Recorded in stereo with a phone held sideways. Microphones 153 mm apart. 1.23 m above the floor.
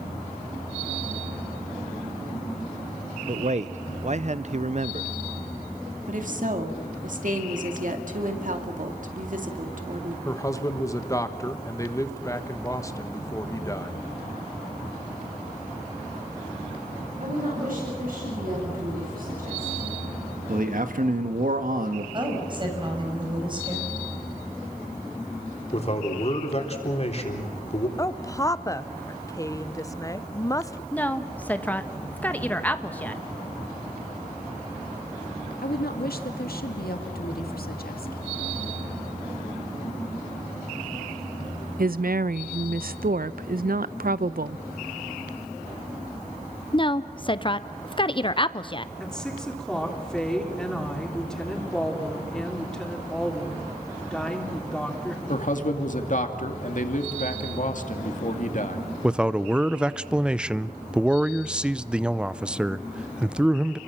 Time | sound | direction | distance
3.3 | a man speaking | 50° right (ahead or behind) | 0.6 m
6.1 | a woman speaking | 60° right (ahead or behind) | 2.5 m
10.2 | a man speaking | 20° left (ahead or behind) | 1.7 m
17.2 | a woman speaking | 65° right (ahead or behind) | 8.5 m
20.5 | a man speaking | 65° right (ahead or behind) | 1.5 m
22.1 | a woman speaking | 30° right (ahead or behind) | 5.5 m
25.7 | a man speaking | 45° left (ahead or behind) | 3.5 m
28.0 | a woman speaking | 20° left (ahead or behind) | 0.8 m
30.9 | a woman speaking | 10° left (ahead or behind) | 1.5 m
35.6 | a woman speaking | 85° left | 2 m
41.8 | a woman speaking | 75° right (ahead or behind) | 0.5 m
46.7 | a woman speaking | 35° left (ahead or behind) | 0.6 m
49.0 | a woman speaking | 5° left (ahead or behind) | 3 m
55.3 | a man speaking | 60° left (ahead or behind) | 2 m
59.0 | a man speaking | 5° right (ahead or behind) | 0.5 m